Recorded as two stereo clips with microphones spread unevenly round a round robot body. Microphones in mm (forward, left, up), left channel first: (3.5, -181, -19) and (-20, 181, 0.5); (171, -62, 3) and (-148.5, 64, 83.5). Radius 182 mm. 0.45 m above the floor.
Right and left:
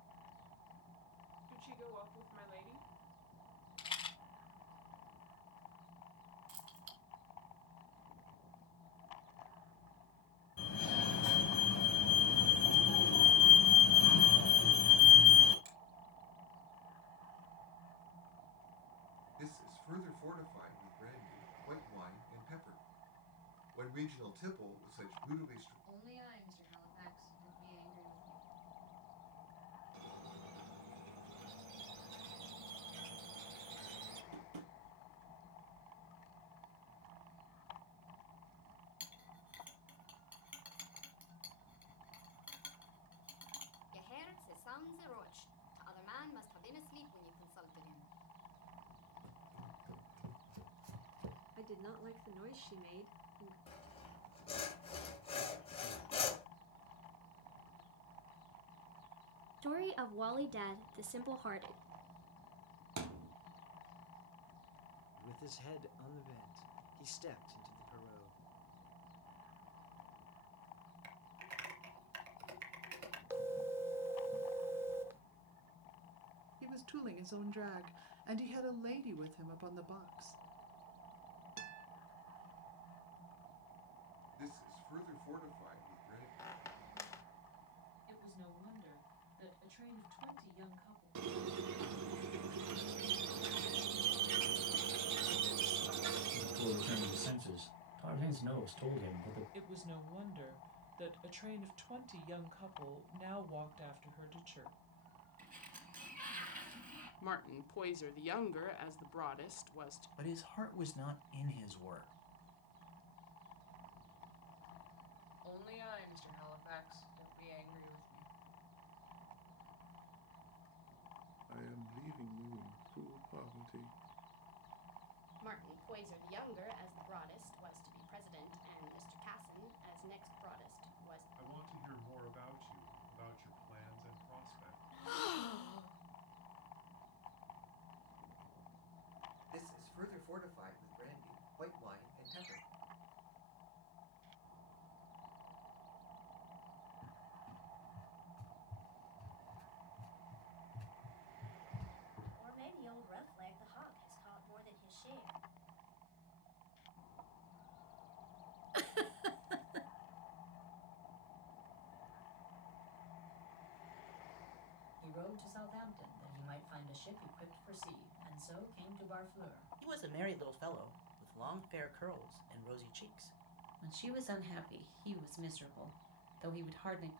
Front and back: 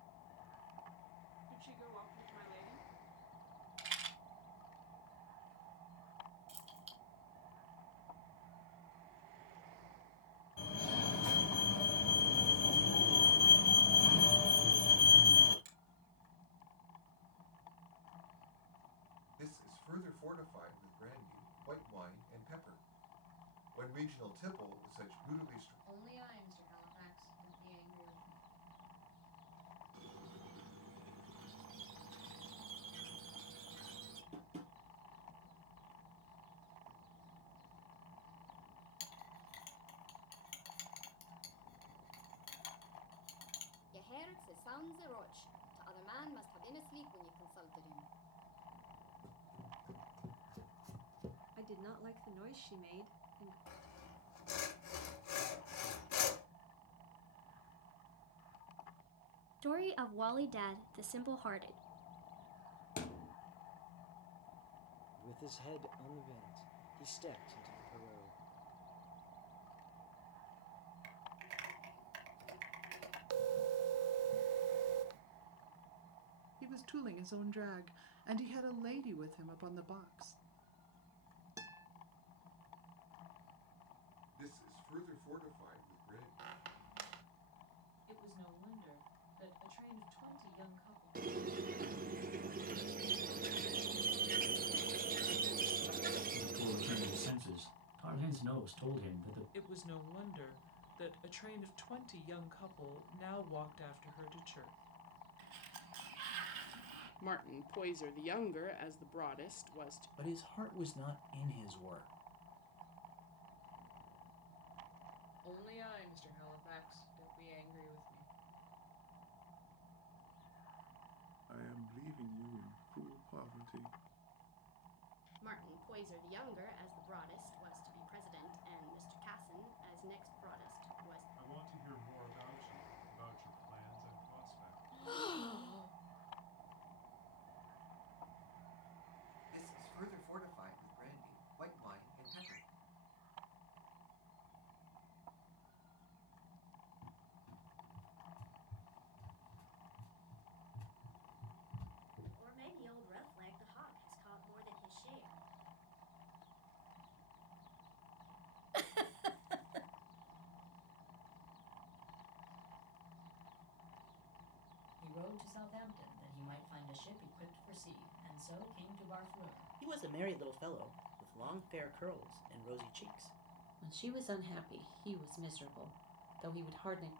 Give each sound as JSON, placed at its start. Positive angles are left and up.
{"t": 1.5, "sound": "a woman speaking", "azimuth_deg": 110, "distance_m": 3.5}
{"t": 3.8, "sound": "a rattle", "azimuth_deg": -150, "distance_m": 1.2}
{"t": 6.5, "sound": "keys jangling", "azimuth_deg": 80, "distance_m": 1.8}
{"t": 10.6, "sound": "a fire alarm", "azimuth_deg": -40, "distance_m": 5.0}
{"t": 15.7, "sound": "a finger snap", "azimuth_deg": 110, "distance_m": 7.5}
{"t": 19.4, "sound": "a man speaking", "azimuth_deg": 135, "distance_m": 6.0}
{"t": 25.9, "sound": "a woman speaking", "azimuth_deg": 130, "distance_m": 6.5}
{"t": 29.9, "sound": "a squeak", "azimuth_deg": 105, "distance_m": 1.2}
{"t": 34.3, "sound": "tapping", "azimuth_deg": 85, "distance_m": 2.5}
{"t": 39.0, "sound": "a clink", "azimuth_deg": 10, "distance_m": 2.0}
{"t": 43.9, "sound": "a woman speaking", "azimuth_deg": -80, "distance_m": 1.9}
{"t": 49.2, "sound": "running footsteps", "azimuth_deg": 80, "distance_m": 2.5}
{"t": 51.6, "sound": "a woman speaking", "azimuth_deg": 120, "distance_m": 1.4}
{"t": 53.7, "sound": "sawing", "azimuth_deg": -15, "distance_m": 1.9}
{"t": 59.6, "sound": "a woman speaking", "azimuth_deg": 120, "distance_m": 0.8}
{"t": 63.0, "sound": "a thud", "azimuth_deg": 50, "distance_m": 1.5}
{"t": 65.2, "sound": "a man speaking", "azimuth_deg": -70, "distance_m": 0.9}
{"t": 71.0, "sound": "typing on a keyboard", "azimuth_deg": 135, "distance_m": 2.0}
{"t": 73.3, "sound": "a phone ringing", "azimuth_deg": 175, "distance_m": 0.5}
{"t": 76.6, "sound": "a woman speaking", "azimuth_deg": 115, "distance_m": 1.2}
{"t": 81.6, "sound": "a guitar", "azimuth_deg": 65, "distance_m": 1.2}
{"t": 84.4, "sound": "a man speaking", "azimuth_deg": 100, "distance_m": 6.5}
{"t": 86.4, "sound": "a squeak", "azimuth_deg": -170, "distance_m": 1.3}
{"t": 88.1, "sound": "a woman speaking", "azimuth_deg": 130, "distance_m": 6.5}
{"t": 91.2, "sound": "a squeak", "azimuth_deg": 85, "distance_m": 0.6}
{"t": 96.3, "sound": "a man speaking", "azimuth_deg": 110, "distance_m": 6.5}
{"t": 99.5, "sound": "a woman speaking", "azimuth_deg": 20, "distance_m": 1.9}
{"t": 105.4, "sound": "a sliding door", "azimuth_deg": 165, "distance_m": 2.0}
{"t": 107.2, "sound": "a woman speaking", "azimuth_deg": -65, "distance_m": 1.1}
{"t": 110.2, "sound": "a man speaking", "azimuth_deg": -90, "distance_m": 1.7}
{"t": 115.4, "sound": "a woman speaking", "azimuth_deg": -70, "distance_m": 4.0}
{"t": 121.5, "sound": "a man speaking", "azimuth_deg": 125, "distance_m": 1.2}
{"t": 125.4, "sound": "a woman speaking", "azimuth_deg": 100, "distance_m": 1.8}
{"t": 131.4, "sound": "a man speaking", "azimuth_deg": 110, "distance_m": 5.0}
{"t": 134.9, "sound": "a gasp", "azimuth_deg": -85, "distance_m": 0.7}
{"t": 139.5, "sound": "a man speaking", "azimuth_deg": 120, "distance_m": 5.0}
{"t": 142.2, "sound": "a ringtone", "azimuth_deg": 110, "distance_m": 7.0}
{"t": 147.0, "sound": "a cupboard door", "azimuth_deg": 5, "distance_m": 4.5}
{"t": 152.3, "sound": "a woman speaking", "azimuth_deg": 100, "distance_m": 3.0}
{"t": 158.7, "sound": "a giggle", "azimuth_deg": 145, "distance_m": 0.7}
{"t": 165.0, "sound": "a man speaking", "azimuth_deg": 85, "distance_m": 5.5}
{"t": 169.8, "sound": "a man speaking", "azimuth_deg": 85, "distance_m": 1.7}
{"t": 173.8, "sound": "a woman speaking", "azimuth_deg": 75, "distance_m": 1.9}